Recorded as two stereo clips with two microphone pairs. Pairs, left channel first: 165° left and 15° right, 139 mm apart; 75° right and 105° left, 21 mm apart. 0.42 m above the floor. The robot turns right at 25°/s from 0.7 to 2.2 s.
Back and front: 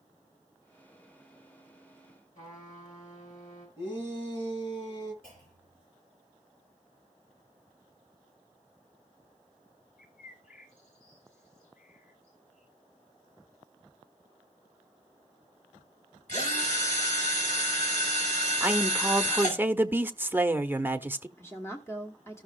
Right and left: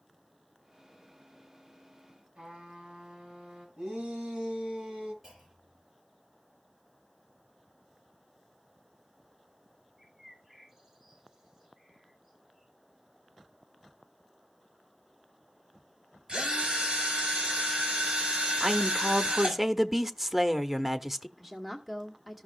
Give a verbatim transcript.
Ooh. I am called Jose the Beast Slayer, Your Majesty. I shall not go. I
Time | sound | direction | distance
2.4 | a trumpet | 145° left | 8 m
3.8 | a shout | 130° left | 4.5 m
5.2 | a clunk | 170° left | 7.5 m
10.0 | a bird | 170° left | 6 m
16.3 | a drill | 135° left | 5 m
18.6 | a man speaking | 50° left | 0.8 m
21.4 | a woman speaking | 150° left | 1.4 m